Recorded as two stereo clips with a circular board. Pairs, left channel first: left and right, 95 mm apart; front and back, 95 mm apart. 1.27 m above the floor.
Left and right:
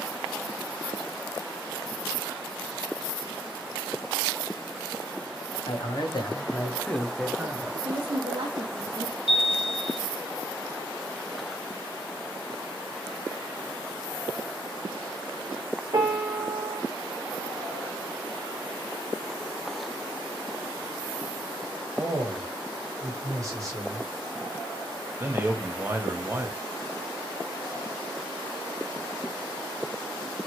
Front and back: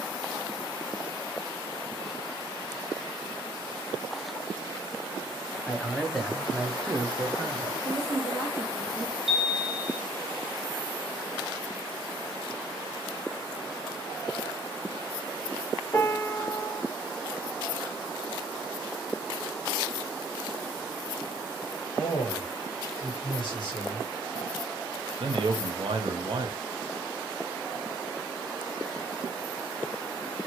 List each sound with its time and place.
5.7 s a man speaking: 80° left, 1.0 m; by 7.8 s 125° right, 0.7 m
7.8 s a woman speaking: 65° right, 0.7 m
9.3 s a chime: 95° left, 0.6 m
15.9 s a piano: 55° right, 0.8 m
22.0 s a man speaking: 35° right, 1.4 m
25.2 s a man speaking: 155° right, 0.8 m